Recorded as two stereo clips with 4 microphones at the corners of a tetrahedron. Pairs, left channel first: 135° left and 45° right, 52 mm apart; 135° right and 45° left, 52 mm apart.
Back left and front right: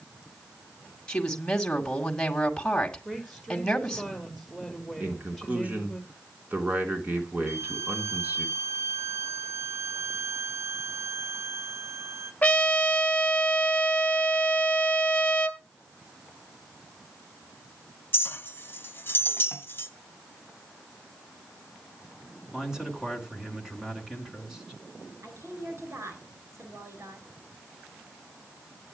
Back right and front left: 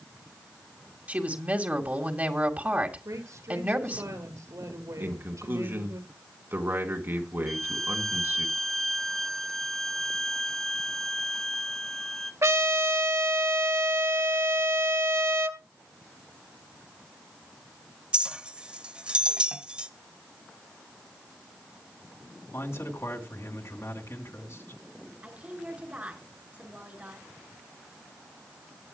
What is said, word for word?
She was miserable when they were apart, and nervous. In conclusion, the writer gave way to unconcealed. Lines had acquired for him a dramatic interest. I came here to die, said Wally Dot.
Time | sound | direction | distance
1.1 | a woman speaking | 70° left | 1.7 m
3.0 | a woman speaking | 40° left | 4 m
5.0 | a man speaking | 5° left | 3 m
7.5 | a violin | 55° right | 1.0 m
12.4 | a trumpet | 75° left | 1.4 m
18.1 | a clink | 110° left | 1.2 m
22.5 | a man speaking | 125° right | 3 m
25.2 | a woman speaking | 20° right | 4.5 m